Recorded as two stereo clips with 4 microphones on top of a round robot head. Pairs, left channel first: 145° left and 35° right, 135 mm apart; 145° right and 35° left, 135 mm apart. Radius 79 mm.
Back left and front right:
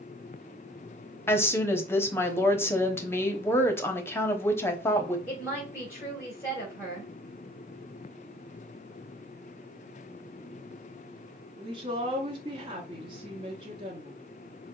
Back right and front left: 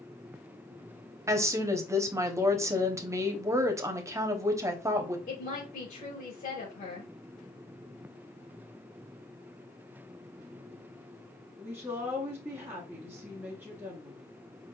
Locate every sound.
1.3 s a woman speaking: 85° left, 1.0 m
5.3 s a woman speaking: 145° right, 2.5 m
11.6 s a woman speaking: 25° right, 1.3 m